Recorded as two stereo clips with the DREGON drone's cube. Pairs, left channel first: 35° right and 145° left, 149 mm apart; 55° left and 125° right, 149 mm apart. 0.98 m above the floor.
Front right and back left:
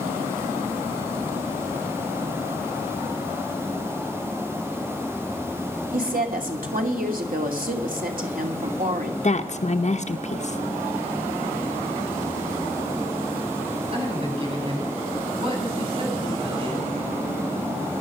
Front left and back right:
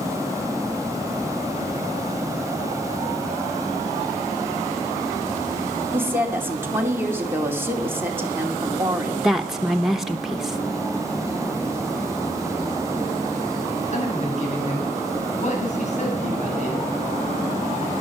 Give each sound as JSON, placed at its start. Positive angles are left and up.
{"t": 5.9, "sound": "a woman speaking", "azimuth_deg": 160, "distance_m": 2.5}
{"t": 9.2, "sound": "a woman speaking", "azimuth_deg": -35, "distance_m": 1.0}
{"t": 13.9, "sound": "a man speaking", "azimuth_deg": 95, "distance_m": 8.0}